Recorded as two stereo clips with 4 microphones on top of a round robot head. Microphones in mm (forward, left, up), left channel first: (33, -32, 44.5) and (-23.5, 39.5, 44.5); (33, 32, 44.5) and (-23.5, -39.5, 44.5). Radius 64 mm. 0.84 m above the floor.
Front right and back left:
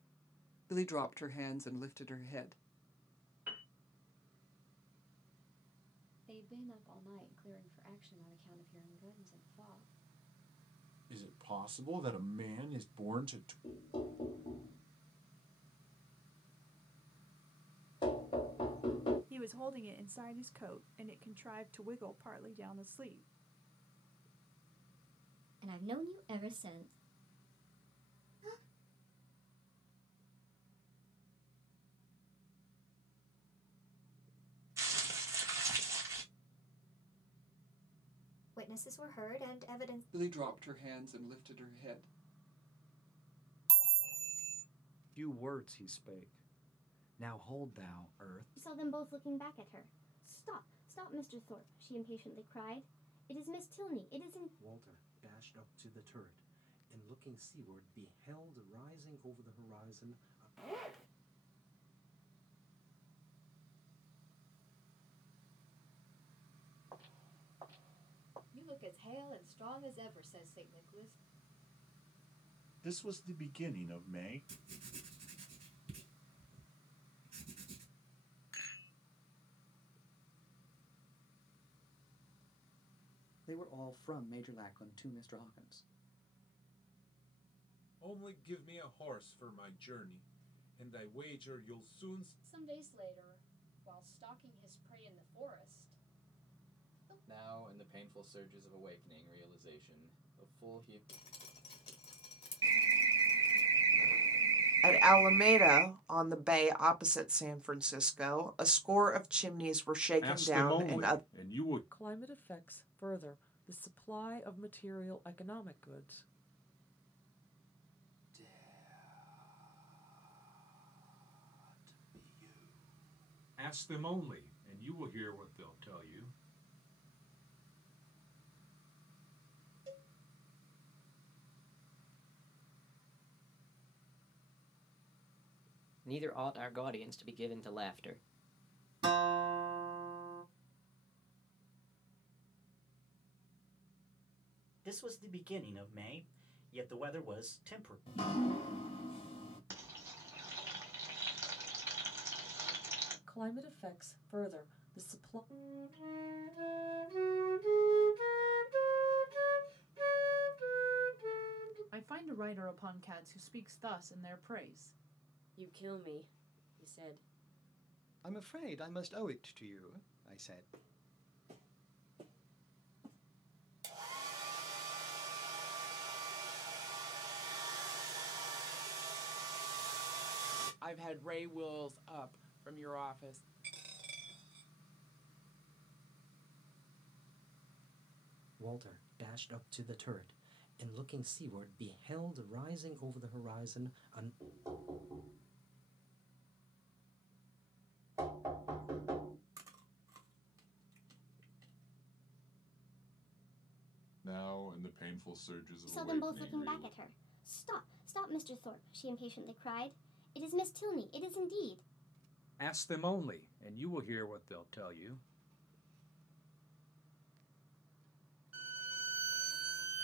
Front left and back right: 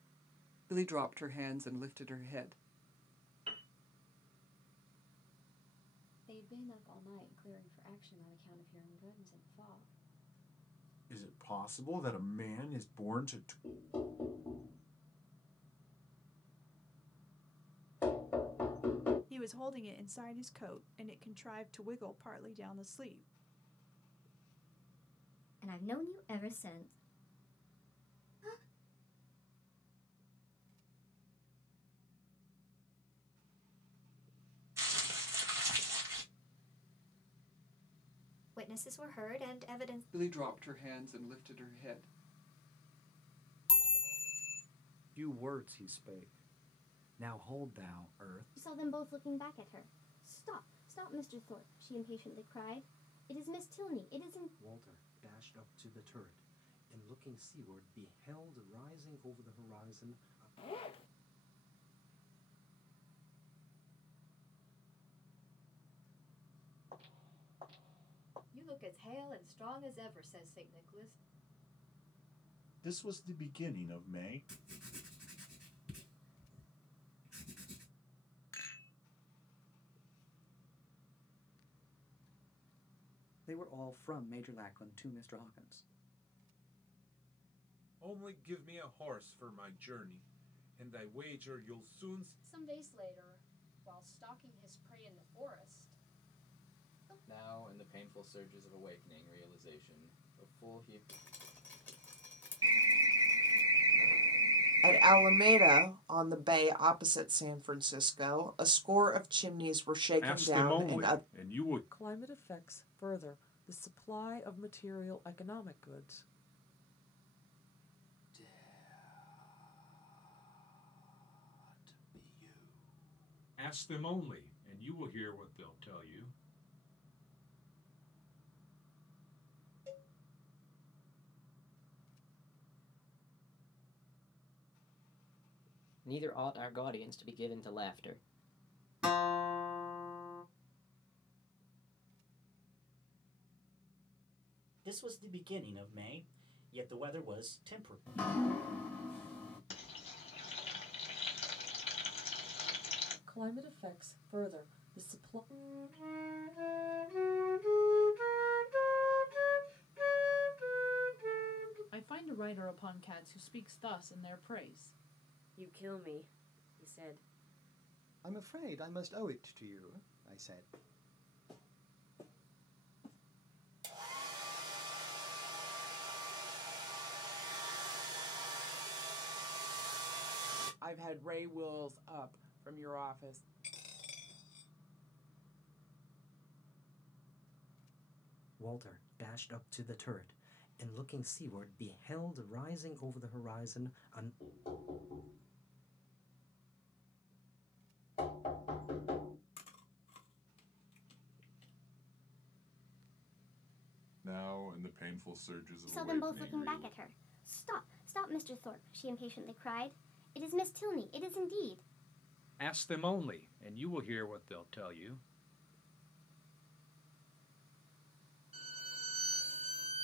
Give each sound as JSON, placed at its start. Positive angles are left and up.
{"t": 0.7, "sound": "a woman speaking", "azimuth_deg": -85, "distance_m": 0.6}
{"t": 3.5, "sound": "a piano", "azimuth_deg": -160, "distance_m": 0.7}
{"t": 6.3, "sound": "a woman speaking", "azimuth_deg": 50, "distance_m": 1.2}
{"t": 11.1, "sound": "a man speaking", "azimuth_deg": 115, "distance_m": 0.8}
{"t": 13.6, "sound": "knocking", "azimuth_deg": -20, "distance_m": 1.1}
{"t": 19.3, "sound": "a woman speaking", "azimuth_deg": 150, "distance_m": 0.5}
{"t": 25.6, "sound": "a woman speaking", "azimuth_deg": 115, "distance_m": 0.8}
{"t": 28.4, "sound": "a gasp", "azimuth_deg": 160, "distance_m": 1.5}
{"t": 34.8, "sound": "crumpling", "azimuth_deg": 180, "distance_m": 1.2}
{"t": 38.6, "sound": "a woman speaking", "azimuth_deg": -40, "distance_m": 1.0}
{"t": 40.1, "sound": "a woman speaking", "azimuth_deg": 155, "distance_m": 1.2}
{"t": 43.7, "sound": "a chime", "azimuth_deg": 75, "distance_m": 1.5}
{"t": 45.2, "sound": "a man speaking", "azimuth_deg": -110, "distance_m": 0.6}
{"t": 48.6, "sound": "a woman speaking", "azimuth_deg": 10, "distance_m": 0.6}
{"t": 54.6, "sound": "a man speaking", "azimuth_deg": 160, "distance_m": 1.0}
{"t": 60.6, "sound": "a zipper", "azimuth_deg": 40, "distance_m": 0.6}
{"t": 66.9, "sound": "footsteps", "azimuth_deg": -150, "distance_m": 1.5}
{"t": 68.5, "sound": "a woman speaking", "azimuth_deg": 155, "distance_m": 1.7}
{"t": 72.8, "sound": "a man speaking", "azimuth_deg": 30, "distance_m": 1.4}
{"t": 74.5, "sound": "writing", "azimuth_deg": 150, "distance_m": 1.6}
{"t": 78.5, "sound": "a rattle", "azimuth_deg": 0, "distance_m": 0.9}
{"t": 83.5, "sound": "a man speaking", "azimuth_deg": -10, "distance_m": 0.8}
{"t": 88.0, "sound": "a man speaking", "azimuth_deg": -55, "distance_m": 0.8}
{"t": 92.4, "sound": "a woman speaking", "azimuth_deg": 140, "distance_m": 1.5}
{"t": 97.3, "sound": "a man speaking", "azimuth_deg": 90, "distance_m": 1.2}
{"t": 101.1, "sound": "dripping", "azimuth_deg": -20, "distance_m": 1.0}
{"t": 102.6, "sound": "an alarm", "azimuth_deg": 180, "distance_m": 0.8}
{"t": 104.8, "sound": "a woman speaking", "azimuth_deg": -155, "distance_m": 0.7}
{"t": 110.2, "sound": "a man speaking", "azimuth_deg": -15, "distance_m": 0.7}
{"t": 111.9, "sound": "a woman speaking", "azimuth_deg": 5, "distance_m": 0.6}
{"t": 118.3, "sound": "whispering", "azimuth_deg": 75, "distance_m": 1.6}
{"t": 123.6, "sound": "a man speaking", "azimuth_deg": 65, "distance_m": 1.7}
{"t": 129.9, "sound": "a cowbell", "azimuth_deg": 165, "distance_m": 1.5}
{"t": 136.1, "sound": "a man speaking", "azimuth_deg": 35, "distance_m": 0.8}
{"t": 139.0, "sound": "a guitar", "azimuth_deg": 155, "distance_m": 1.9}
{"t": 144.8, "sound": "a man speaking", "azimuth_deg": -155, "distance_m": 1.3}
{"t": 148.1, "sound": "dripping", "azimuth_deg": -25, "distance_m": 1.0}
{"t": 149.7, "sound": "frying", "azimuth_deg": 60, "distance_m": 1.6}
{"t": 153.3, "sound": "a woman speaking", "azimuth_deg": -140, "distance_m": 1.6}
{"t": 155.5, "sound": "a flute", "azimuth_deg": 155, "distance_m": 1.7}
{"t": 161.9, "sound": "a woman speaking", "azimuth_deg": 75, "distance_m": 0.9}
{"t": 165.6, "sound": "a woman speaking", "azimuth_deg": 165, "distance_m": 0.8}
{"t": 168.2, "sound": "a man speaking", "azimuth_deg": -135, "distance_m": 0.7}
{"t": 170.7, "sound": "footsteps", "azimuth_deg": 155, "distance_m": 1.5}
{"t": 173.8, "sound": "a hair dryer", "azimuth_deg": 180, "distance_m": 0.7}
{"t": 180.8, "sound": "a woman speaking", "azimuth_deg": -145, "distance_m": 0.7}
{"t": 183.6, "sound": "a dropped coin", "azimuth_deg": 60, "distance_m": 0.8}
{"t": 188.6, "sound": "a man speaking", "azimuth_deg": 115, "distance_m": 0.7}
{"t": 194.4, "sound": "knocking", "azimuth_deg": 70, "distance_m": 1.5}
{"t": 199.6, "sound": "chewing", "azimuth_deg": 70, "distance_m": 1.4}
{"t": 204.2, "sound": "a man speaking", "azimuth_deg": -80, "distance_m": 1.0}
{"t": 205.9, "sound": "a woman speaking", "azimuth_deg": -20, "distance_m": 0.7}
{"t": 212.6, "sound": "a man speaking", "azimuth_deg": -20, "distance_m": 0.5}
{"t": 218.5, "sound": "a violin", "azimuth_deg": -155, "distance_m": 1.0}